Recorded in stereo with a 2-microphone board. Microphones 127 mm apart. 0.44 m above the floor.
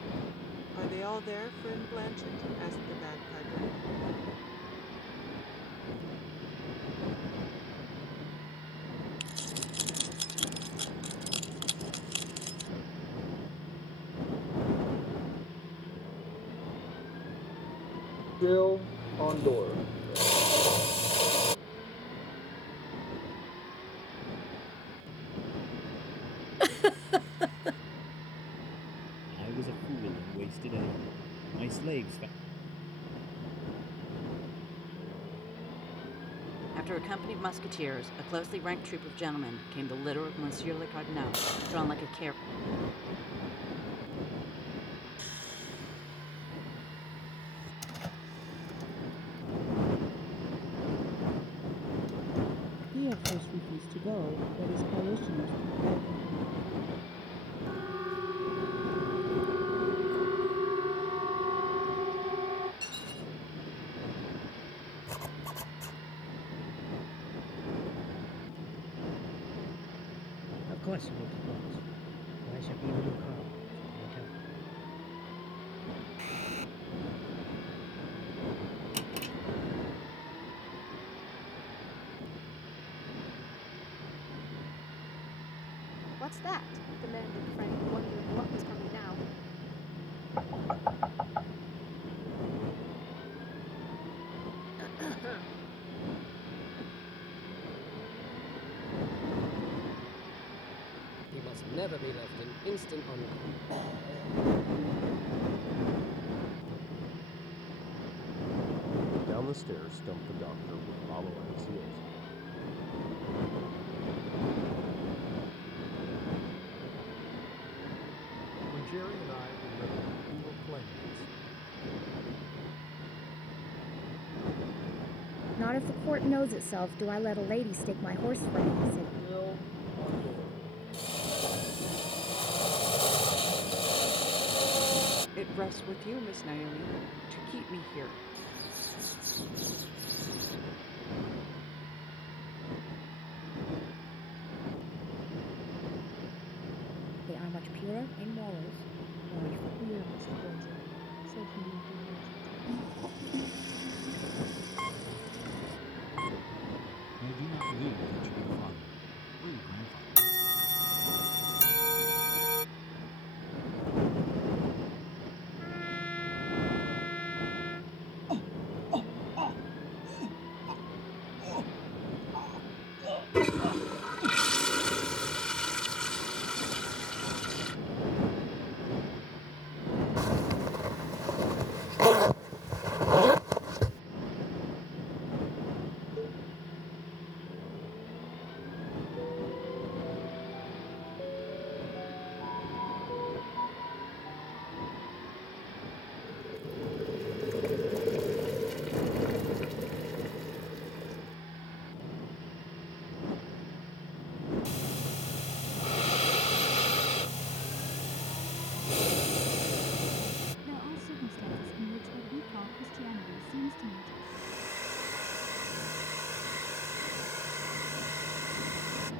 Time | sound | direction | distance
0.8 | a woman speaking | 25° left (ahead or behind) | ?
9.2 | keys jangling | 55° right (ahead or behind) | ?
18.4 | a drill | 55° left (ahead or behind) | ?
26.6 | a giggle | centre (ahead or behind) | ?
29.3 | a man speaking | 80° right | ?
36.8 | a woman speaking | 5° right (ahead or behind) | ?
41.3 | a gunshot | 55° left (ahead or behind) | ?
45.2 | snoring | 15° right (ahead or behind) | ?
47.8 | a door slam | centre (ahead or behind) | ?
52.9 | a woman speaking | 35° right (ahead or behind) | ?
57.7 | a siren | 25° right (ahead or behind) | ?
62.8 | dishes clattering | 40° right (ahead or behind) | ?
65.1 | a zipper | 25° left (ahead or behind) | ?
70.7 | a man speaking | 10° left (ahead or behind) | ?
76.2 | an alarm | 70° right (ahead or behind) | ?
78.9 | a drawer | 85° right | ?
86.2 | a woman speaking | 25° left (ahead or behind) | ?
90.4 | knocking | 5° right (ahead or behind) | ?
94.8 | throat clearing | 10° left (ahead or behind) | ?
101.3 | a man speaking | 35° left (ahead or behind) | ?
103.7 | a bicycle bell | 70° right (ahead or behind) | ?
109.3 | a man speaking | 30° right (ahead or behind) | ?
118.7 | a man speaking | 15° left (ahead or behind) | ?
125.6 | a woman speaking | 15° left (ahead or behind) | ?
129.2 | a drill | 50° left (ahead or behind) | ?
135.4 | a woman speaking | 10° left (ahead or behind) | ?
138.3 | a bird | 15° right (ahead or behind) | ?
147.3 | a woman speaking | 10° left (ahead or behind) | ?
149.8 | a woman speaking | 20° right (ahead or behind) | ?
152.7 | a toilet flushing | 35° right (ahead or behind) | ?
154.8 | a camera shutter | 10° right (ahead or behind) | ?
157.2 | a man speaking | 55° left (ahead or behind) | ?
160.2 | a bell | 25° left (ahead or behind) | ?
165.6 | a trumpet | 10° left (ahead or behind) | ?
168.3 | a shout | 65° right (ahead or behind) | ?
173.3 | a toilet flushing | 5° left (ahead or behind) | ?
180.2 | a zipper | 30° right (ahead or behind) | ?
186.2 | a cowbell | 30° right (ahead or behind) | ?
189.2 | a piano | 50° left (ahead or behind) | ?
192.4 | a piano | 50° left (ahead or behind) | ?
196.2 | boiling | centre (ahead or behind) | ?
204.7 | breathing | 65° left (ahead or behind) | ?
210.7 | a woman speaking | 70° right (ahead or behind) | ?
214.2 | a hair dryer | 25° right (ahead or behind) | ?